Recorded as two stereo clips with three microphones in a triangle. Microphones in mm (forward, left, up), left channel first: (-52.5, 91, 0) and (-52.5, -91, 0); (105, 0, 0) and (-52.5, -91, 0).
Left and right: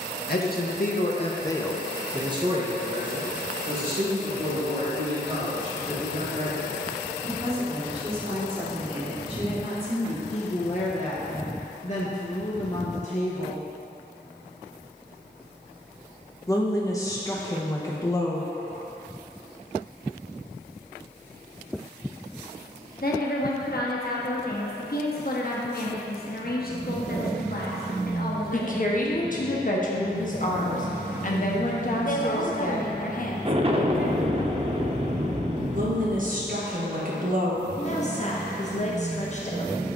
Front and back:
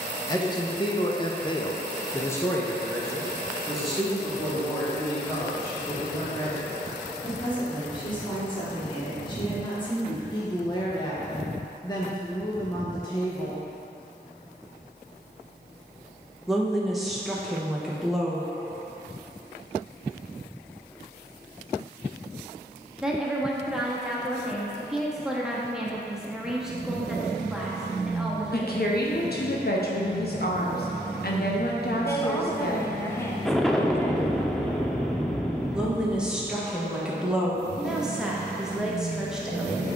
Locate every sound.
0.3 s a man speaking: 95° left, 1.0 m; by 6.8 s 65° right, 3 m
7.2 s a woman speaking: 35° right, 1.9 m
10.3 s a woman speaking: 80° left, 0.8 m
16.5 s a woman speaking: 125° left, 0.6 m
23.0 s a woman speaking: 125° left, 1.1 m
28.5 s a woman speaking: 55° left, 1.0 m
32.0 s a woman speaking: 100° left, 0.7 m
33.5 s an explosion: 60° right, 0.5 m
35.7 s a woman speaking: 65° right, 1.2 m
37.8 s a woman speaking: 125° left, 1.0 m